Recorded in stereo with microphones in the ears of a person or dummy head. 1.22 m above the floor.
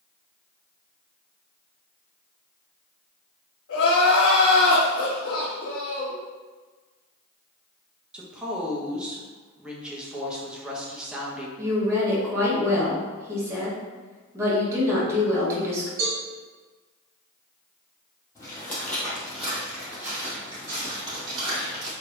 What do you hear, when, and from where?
3.7 s crying: 85° left, 1.5 m
8.1 s a woman speaking: 5° right (ahead or behind), 1.0 m
11.6 s a woman speaking: 15° right (ahead or behind), 1.1 m
16.0 s a cowbell: 70° right (ahead or behind), 1.4 m
18.4 s footsteps: 20° left (ahead or behind), 1.9 m; by 21.9 s 35° right (ahead or behind), 2.5 m